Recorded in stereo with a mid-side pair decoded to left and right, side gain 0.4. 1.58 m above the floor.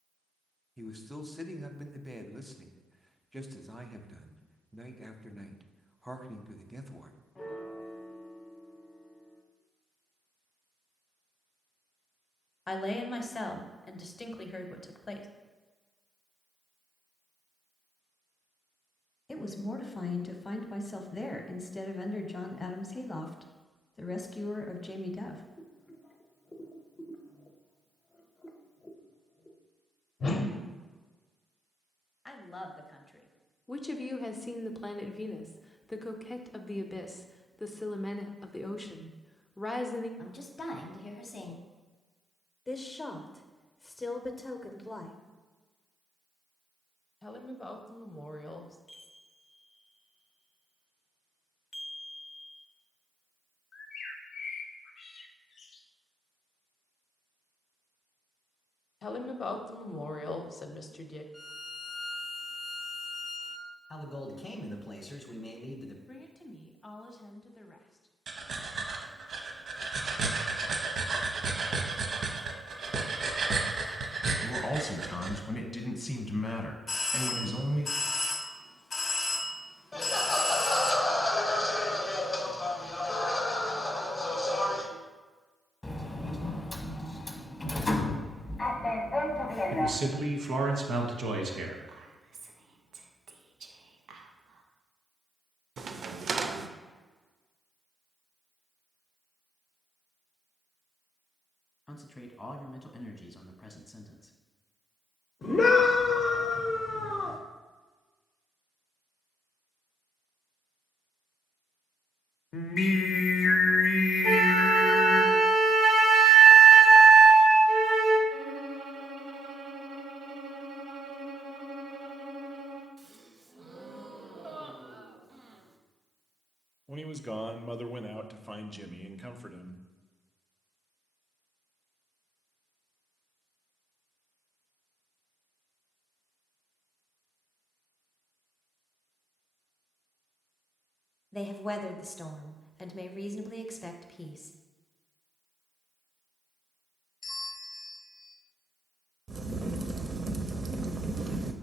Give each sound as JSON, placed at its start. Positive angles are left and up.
{"t": 0.8, "sound": "a man speaking", "azimuth_deg": -5, "distance_m": 0.6}
{"t": 7.3, "sound": "a piano", "azimuth_deg": 30, "distance_m": 0.9}
{"t": 12.7, "sound": "a woman speaking", "azimuth_deg": 35, "distance_m": 0.7}
{"t": 19.3, "sound": "a woman speaking", "azimuth_deg": 30, "distance_m": 0.8}
{"t": 25.6, "sound": "boiling", "azimuth_deg": 35, "distance_m": 0.7}
{"t": 30.2, "sound": "a whoosh", "azimuth_deg": 50, "distance_m": 0.6}
{"t": 32.2, "sound": "a woman speaking", "azimuth_deg": 20, "distance_m": 0.8}
{"t": 33.7, "sound": "a woman speaking", "azimuth_deg": 20, "distance_m": 0.5}
{"t": 40.2, "sound": "a woman speaking", "azimuth_deg": 50, "distance_m": 0.7}
{"t": 42.7, "sound": "a woman speaking", "azimuth_deg": 30, "distance_m": 0.6}
{"t": 47.2, "sound": "a woman speaking", "azimuth_deg": 20, "distance_m": 0.8}
{"t": 48.9, "sound": "a chime", "azimuth_deg": 30, "distance_m": 0.6}
{"t": 53.7, "sound": "a bird", "azimuth_deg": 65, "distance_m": 0.7}
{"t": 59.0, "sound": "a woman speaking", "azimuth_deg": 50, "distance_m": 0.6}
{"t": 61.3, "sound": "a violin", "azimuth_deg": 10, "distance_m": 0.7}
{"t": 63.9, "sound": "a man speaking", "azimuth_deg": 35, "distance_m": 0.8}
{"t": 66.1, "sound": "a woman speaking", "azimuth_deg": 30, "distance_m": 0.8}
{"t": 68.3, "sound": "breathing", "azimuth_deg": -60, "distance_m": 0.7}
{"t": 74.4, "sound": "a man speaking", "azimuth_deg": 25, "distance_m": 0.9}
{"t": 76.9, "sound": "a doorbell", "azimuth_deg": 50, "distance_m": 0.7}
{"t": 79.9, "sound": "laughter", "azimuth_deg": 35, "distance_m": 0.8}
{"t": 85.8, "sound": "a sliding door", "azimuth_deg": 25, "distance_m": 0.9}
{"t": 89.7, "sound": "a man speaking", "azimuth_deg": -65, "distance_m": 0.8}
{"t": 91.9, "sound": "whispering", "azimuth_deg": -70, "distance_m": 0.8}
{"t": 95.8, "sound": "a crack", "azimuth_deg": -60, "distance_m": 0.5}
{"t": 101.9, "sound": "a man speaking", "azimuth_deg": 25, "distance_m": 0.9}
{"t": 105.4, "sound": "a scream", "azimuth_deg": 45, "distance_m": 0.6}
{"t": 112.5, "sound": "singing", "azimuth_deg": 60, "distance_m": 0.5}
{"t": 114.2, "sound": "a flute", "azimuth_deg": -65, "distance_m": 0.8}
{"t": 118.3, "sound": "a violin", "azimuth_deg": -70, "distance_m": 0.8}
{"t": 123.0, "sound": "a gasp", "azimuth_deg": -35, "distance_m": 0.6}
{"t": 126.9, "sound": "a man speaking", "azimuth_deg": 0, "distance_m": 0.5}
{"t": 141.3, "sound": "a woman speaking", "azimuth_deg": 20, "distance_m": 0.8}
{"t": 147.2, "sound": "a bell", "azimuth_deg": 50, "distance_m": 0.6}
{"t": 149.3, "sound": "a crack", "azimuth_deg": -35, "distance_m": 0.5}